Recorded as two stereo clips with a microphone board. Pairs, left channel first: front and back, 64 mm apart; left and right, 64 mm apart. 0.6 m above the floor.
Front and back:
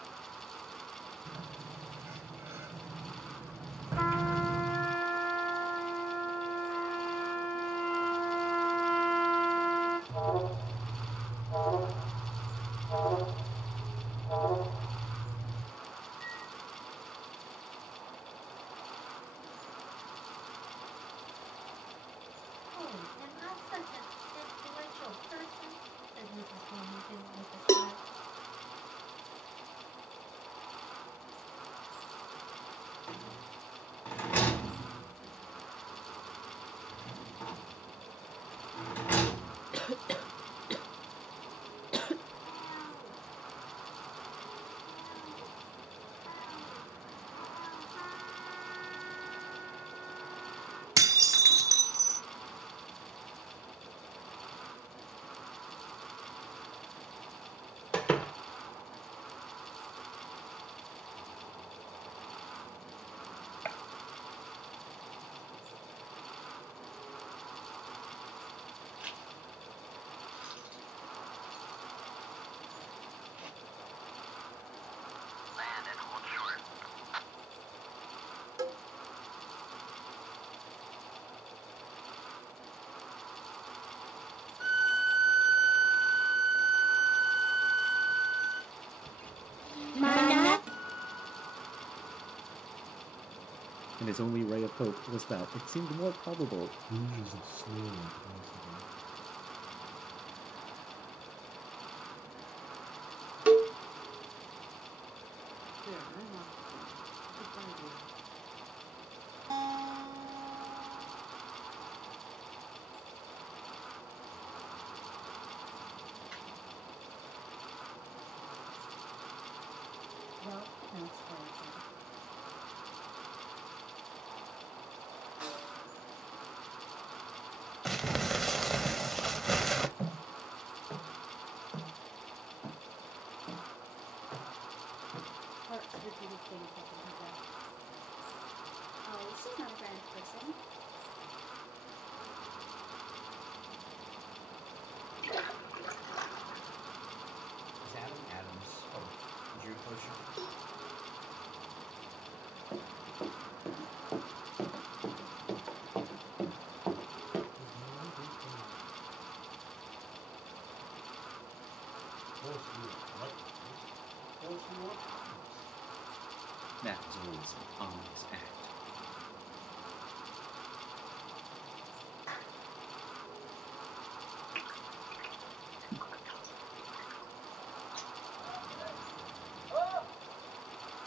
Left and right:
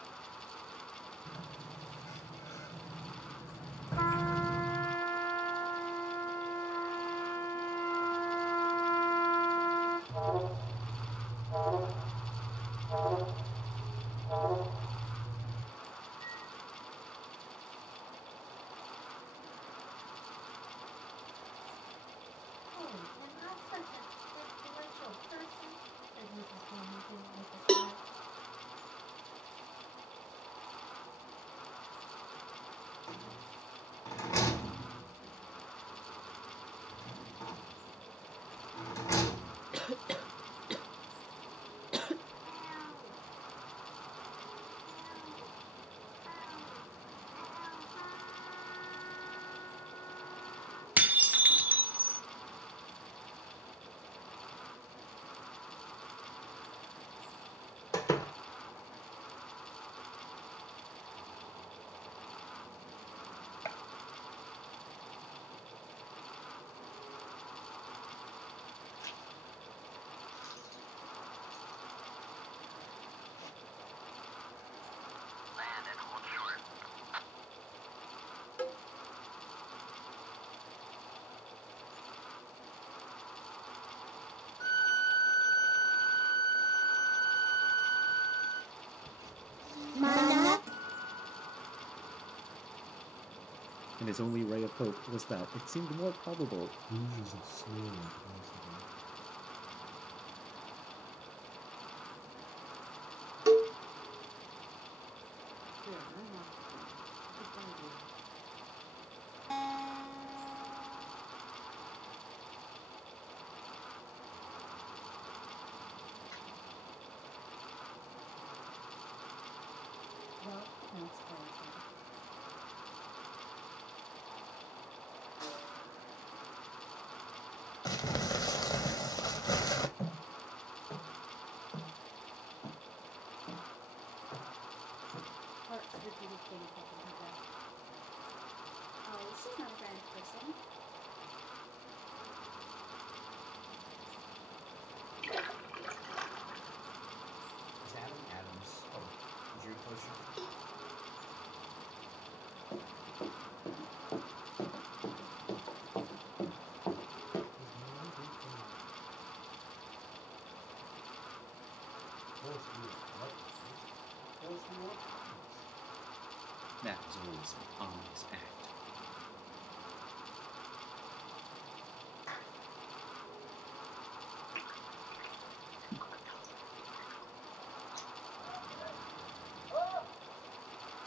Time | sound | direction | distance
1.2 | a sliding door | 130° left | 1.7 m
4.0 | a trumpet | 75° left | 3.5 m
10.1 | an alarm | 5° right | 1.6 m
16.2 | a microwave | 85° left | 4 m
22.8 | a woman speaking | 85° left | 4.5 m
27.7 | a cowbell | 20° left | 0.6 m
33.1 | a rattle | 65° left | 3.5 m
39.7 | a cough | 35° right | 0.7 m
42.3 | a cat meowing | 5° right | 1.8 m
48.0 | a trumpet | 95° left | 2.0 m
51.0 | dishes clattering | 150° right | 0.5 m
57.9 | a door slam | 70° left | 1.3 m
63.6 | a gunshot | 60° left | 0.7 m
69.0 | a zipper | 115° left | 2.5 m
75.2 | a man speaking | 100° right | 0.7 m
78.6 | a cowbell | 155° left | 0.6 m
84.6 | a violin | 90° left | 1.6 m
89.1 | a cupboard door | 65° right | 0.8 m
90.7 | a guitar | 110° right | 0.6 m
94.0 | a man speaking | 20° left | 0.7 m
96.9 | a man speaking | 115° left | 3 m
103.5 | a cowbell | 110° right | 0.8 m
105.8 | a woman speaking | 100° right | 1.0 m
109.5 | a guitar | 175° right | 0.8 m
116.3 | laughter | 100° left | 3.5 m
120.4 | a woman speaking | 105° left | 3 m
125.4 | a snare drum | 105° left | 3.5 m
127.8 | crumpling | 85° left | 0.9 m
130.0 | footsteps | 70° left | 0.9 m
135.7 | a woman speaking | 55° left | 1.9 m
139.1 | a woman speaking | 50° left | 1.7 m
145.2 | a splash | 15° left | 2.5 m
147.8 | a man speaking | 60° left | 3.5 m
150.4 | a cowbell | straight ahead | 2.5 m
152.7 | running footsteps | 80° left | 4 m
157.6 | a man speaking | 55° left | 2 m
162.4 | a man speaking | 110° left | 3 m
166.8 | a man speaking | 35° right | 1.1 m
172.3 | a clap | 50° left | 3 m
174.6 | a gasp | 70° left | 4 m
178.4 | a shout | 80° left | 3.5 m